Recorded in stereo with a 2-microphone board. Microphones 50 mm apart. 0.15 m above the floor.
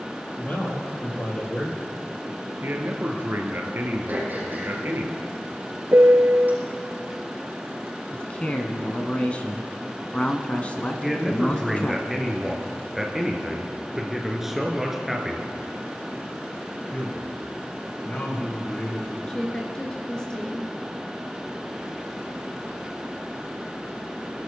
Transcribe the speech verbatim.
Well, replied Edward, he had never dreamed that anyone had anything. Here, deliberation. Brown Fresh selected. He had never dreamed that anyone, that anything, could give him so much happiness. Good. Now he was able to. She affected to stay.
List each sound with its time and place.
0.4 s a man speaking: 30° left (ahead or behind), 4.5 m
2.6 s a man speaking: 45° right (ahead or behind), 2.5 m
4.1 s throat clearing: 35° right (ahead or behind), 6.5 m
5.9 s a piano: 60° right (ahead or behind), 0.7 m
8.1 s a man speaking: 25° left (ahead or behind), 1.2 m
11.0 s a man speaking: 5° right (ahead or behind), 1.9 m
16.9 s a man speaking: 30° left (ahead or behind), 3 m
19.3 s a woman speaking: 15° left (ahead or behind), 2.5 m